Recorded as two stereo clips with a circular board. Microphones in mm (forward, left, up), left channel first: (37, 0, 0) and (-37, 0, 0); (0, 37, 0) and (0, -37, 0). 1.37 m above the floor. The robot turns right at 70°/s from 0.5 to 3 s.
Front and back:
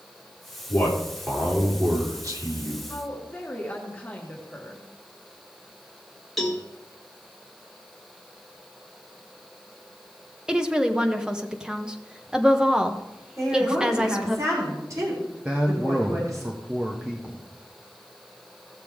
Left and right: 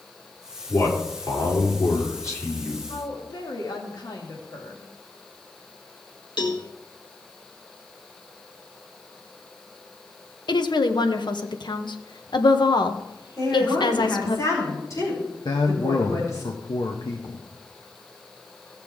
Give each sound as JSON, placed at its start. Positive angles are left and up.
{"t": 0.7, "sound": "a man speaking", "azimuth_deg": 30, "distance_m": 4.0}
{"t": 2.9, "sound": "a woman speaking", "azimuth_deg": 60, "distance_m": 1.7}
{"t": 6.4, "sound": "a cowbell", "azimuth_deg": 85, "distance_m": 2.0}
{"t": 10.5, "sound": "a woman speaking", "azimuth_deg": 100, "distance_m": 1.0}
{"t": 13.4, "sound": "a woman speaking", "azimuth_deg": 135, "distance_m": 4.5}
{"t": 15.4, "sound": "a man speaking", "azimuth_deg": 110, "distance_m": 1.1}